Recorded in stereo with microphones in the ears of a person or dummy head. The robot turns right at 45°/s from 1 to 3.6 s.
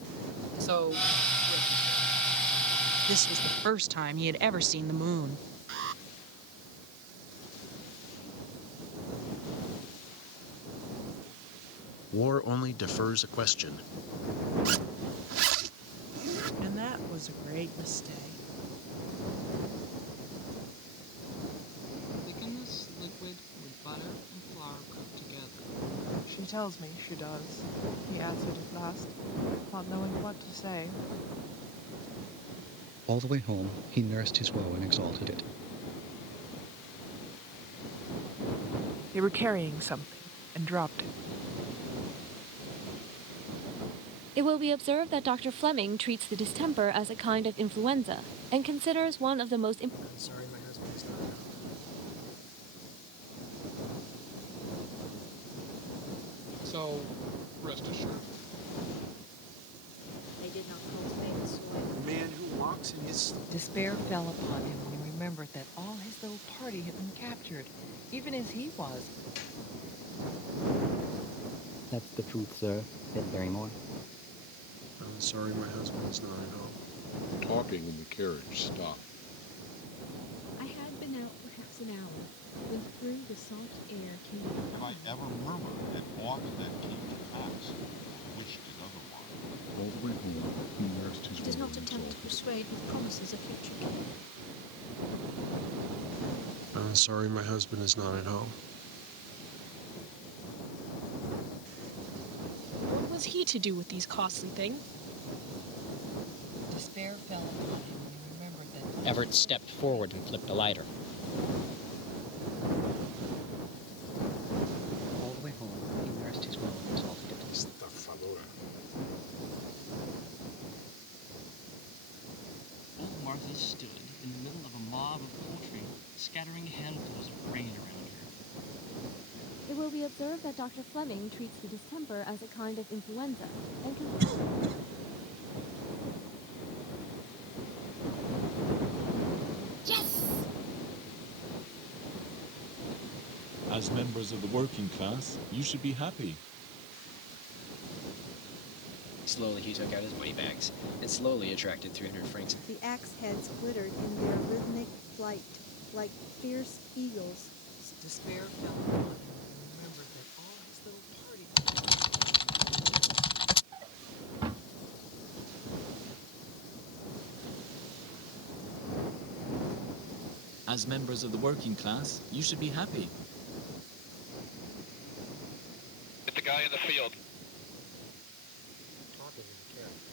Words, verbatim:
So, this was the first time he had ever seen the moon. War only defers a question. And that was a great mistake. Thicken this liquid with butter and flour cooked together. She tells me she does, he answered at last, not knowing what to say. All the way home, he nursed his woe and exalted it. They were carrying something and dropped it. It will be observed that Doctor Fleming treats the distemper as a kind of influenza and considers one of the most important. Sorry, my husband's not out. So, rest assured. They did not cultivate the soil. The man who walks in his... Despair fell upon him when he remembered that all his little party had been captured, even as he was. That's the truth, sir, said Barrymore. I'm sorry my husband's not at home. Talking in the carriage stopped. I had been out perhaps an hour when through the salt air came... If I ever murmur at aught that came to pass, wished it otherwise. All the way home, he nursed his... He does not attempt to persuade with promises of future care. I'm sorry my husband is not at home. What was he to do with these costly things? Despair fell upon him when he remembered that... Everett stepped forward and flipped a lighter. All the way home, he nursed his woe and exalted it. Stafalora. Old Martha stood in the middle of a mob of poultry, scattering handfuls of grain around her. It will be observed that Doctor Fleming treats the distemper as a kind of influenza and can... Yes! As members of the working class, you should be happy. Slowly he took out his money bags and slowly attracted three hundred francs. The axe heads glittered in their rhythmic flight like fierce eagles. Despair fell upon him. As members of the working class, you should be happy. Get the guy in the field.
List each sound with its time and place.
0.6 s a man speaking: 85° right; by 2.1 s 40° right
3.1 s a woman speaking: 75° right (ahead or behind); by 5.5 s 55° right (ahead or behind)
5.7 s an alarm: 65° right (ahead or behind)
12.1 s a man speaking: 80° left
14.7 s a zipper: 80° right
16.6 s a woman speaking: 40° right (ahead or behind)
22.3 s a woman speaking: 20° left (ahead or behind)
26.3 s a woman speaking: 20° left (ahead or behind)
33.1 s a man speaking: 50° right (ahead or behind)
39.1 s a woman speaking: 15° right (ahead or behind)
44.4 s a woman speaking: 35° right (ahead or behind)
50.0 s a man speaking: 85° left
56.6 s a man speaking: 25° right (ahead or behind)
60.4 s a woman speaking: 75° left (ahead or behind)
61.9 s a man speaking: 80° right
63.5 s a woman speaking: 10° left (ahead or behind)
69.3 s a gunshot: 70° left (ahead or behind)
71.9 s a man speaking: 10° left (ahead or behind)
75.0 s a man speaking: 85° right
77.3 s a man speaking: 50° left (ahead or behind)
80.6 s a woman speaking: 75° left (ahead or behind)
84.7 s a man speaking: 25° left (ahead or behind)
89.8 s a man speaking: 65° left (ahead or behind)
91.4 s a woman speaking: 80° left
96.7 s a man speaking: 80° right
102.9 s a woman speaking: 60° right (ahead or behind)
106.7 s a woman speaking: 40° right (ahead or behind)
109.0 s a man speaking: 30° left (ahead or behind)
115.2 s a man speaking: 5° right (ahead or behind)
117.5 s a man speaking: 90° left
123.0 s a man speaking: 40° left (ahead or behind)
129.7 s a woman speaking: 15° left (ahead or behind)
134.2 s a cough: 60° right (ahead or behind)
139.8 s a woman speaking: 25° right (ahead or behind)
143.7 s a man speaking: 35° right (ahead or behind)
149.3 s a man speaking: 65° left (ahead or behind)
152.7 s a woman speaking: 50° left (ahead or behind)
158.0 s a woman speaking: 75° left (ahead or behind)
161.6 s typing on a keyboard: 30° left (ahead or behind)
163.7 s a drawer: 20° right (ahead or behind)
170.7 s a man speaking: 70° right (ahead or behind)
176.3 s a man speaking: 50° left (ahead or behind)
179.1 s a man speaking: 80° right